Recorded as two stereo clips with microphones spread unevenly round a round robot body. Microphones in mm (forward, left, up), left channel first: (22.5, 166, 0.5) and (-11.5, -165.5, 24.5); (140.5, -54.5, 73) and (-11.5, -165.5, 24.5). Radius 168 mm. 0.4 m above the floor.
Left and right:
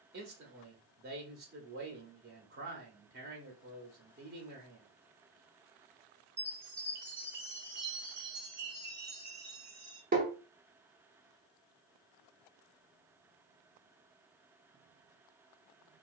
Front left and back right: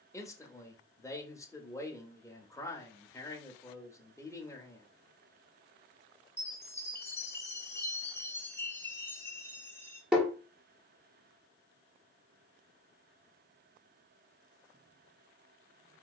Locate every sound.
0.1 s a man speaking: 50° right, 0.9 m
6.4 s a chime: 60° right, 1.6 m
10.1 s tapping: 110° right, 1.0 m